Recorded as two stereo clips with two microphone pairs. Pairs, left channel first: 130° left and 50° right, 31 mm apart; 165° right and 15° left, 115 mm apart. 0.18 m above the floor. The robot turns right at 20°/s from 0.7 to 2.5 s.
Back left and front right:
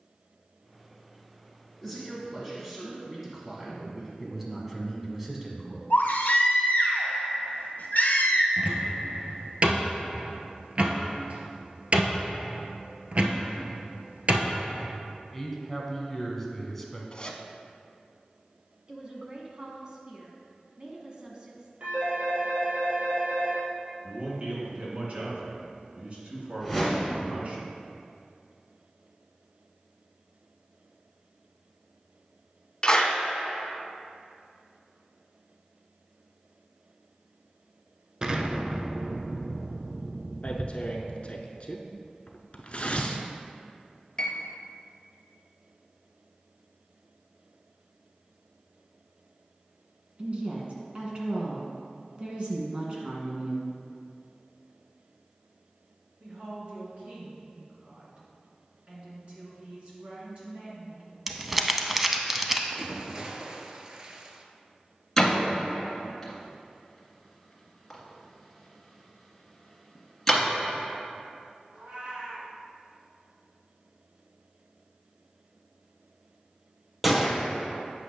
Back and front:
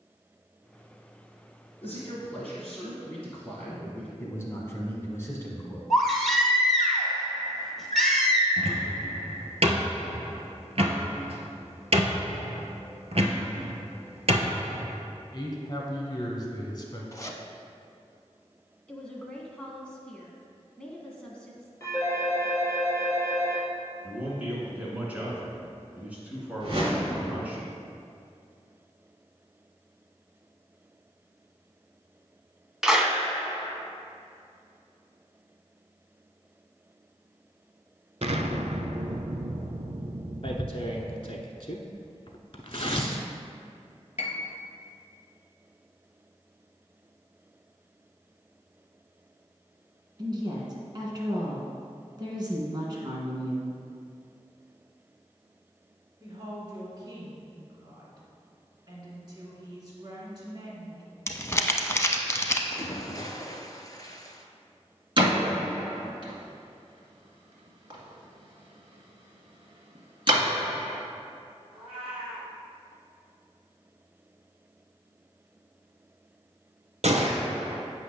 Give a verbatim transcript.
Is it your pleasure, sir, for me to climb or wait? It was not for me to assist her court. Eight happy years, they expected. It was a great hollow sphere, made of the substance. You won't be able to get much out of it. It is too far away to crush. Paper tearing, take two. And yet, after all, there isn't much harm in you. Behold your king, he cried, and until he is grown to manhood.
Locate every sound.
1.8 s a man speaking: 110° right, 1.4 m; by 4.1 s 95° right, 1.4 m
4.2 s a man speaking: 130° right, 1.3 m
5.9 s a baby crying: 105° left, 1.5 m
8.6 s a cupboard door: 10° right, 1.0 m
15.3 s a man speaking: 160° right, 1.2 m
17.1 s a zipper: 155° left, 0.6 m
18.9 s a woman speaking: 90° right, 1.3 m
21.8 s a phone ringing: 100° right, 2.5 m
24.0 s a man speaking: 60° right, 1.8 m
26.6 s a whoosh: 30° left, 2 m
32.8 s a clap: 95° left, 0.9 m
38.2 s an explosion: 5° left, 0.5 m
40.4 s tearing paper: 165° left, 0.7 m
44.2 s a piano: 175° right, 0.8 m
50.2 s a woman speaking: 20° right, 1.5 m
56.2 s a woman speaking: 25° right, 2.5 m
61.3 s crumpling: 130° right, 0.5 m
62.7 s a splash: 110° right, 0.7 m
65.2 s a door slam: 45° left, 1.7 m
71.7 s a cat meowing: 75° right, 2.5 m
77.0 s a gunshot: 30° left, 0.9 m